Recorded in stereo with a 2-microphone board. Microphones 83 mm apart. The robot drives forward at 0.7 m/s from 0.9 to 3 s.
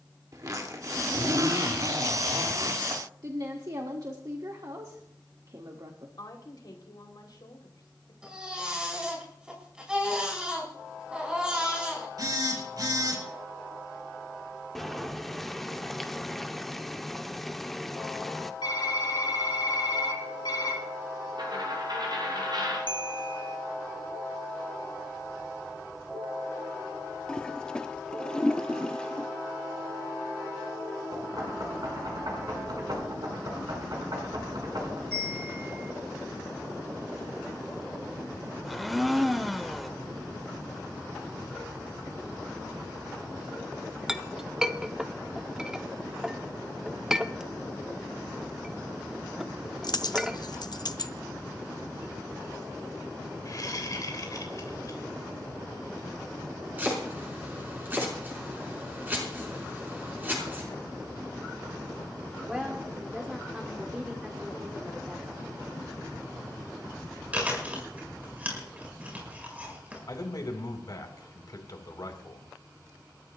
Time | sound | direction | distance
0.3 | a zipper | 50° right (ahead or behind) | 2 m
3.2 | a woman speaking | 55° right (ahead or behind) | 1.7 m
6.2 | a woman speaking | 60° left (ahead or behind) | 3 m
8.2 | a baby crying | 10° right (ahead or behind) | 5.5 m
12.2 | a phone buzzing | 55° right (ahead or behind) | 4 m
14.8 | boiling | centre (ahead or behind) | 0.7 m
18.6 | typing on a keyboard | 75° left (ahead or behind) | 3.5 m
21.4 | a dropped coin | 70° right (ahead or behind) | 7.5 m
22.9 | a bell | 85° right | 0.9 m
27.3 | a toilet flushing | 10° left (ahead or behind) | 0.6 m
31.1 | knocking | 60° right (ahead or behind) | 5 m
35.1 | a bell | 10° left (ahead or behind) | 9.5 m
38.6 | a blender | centre (ahead or behind) | 0.7 m
44.1 | a clink | 5° right (ahead or behind) | 0.6 m
49.8 | a dropped coin | 60° left (ahead or behind) | 0.6 m
53.5 | a whoosh | 50° left (ahead or behind) | 3.5 m
56.8 | chopping | 25° right (ahead or behind) | 4.5 m
62.5 | a woman speaking | 10° right (ahead or behind) | 2 m
67.3 | chewing | 20° right (ahead or behind) | 5 m
70.1 | a man speaking | 55° left (ahead or behind) | 3 m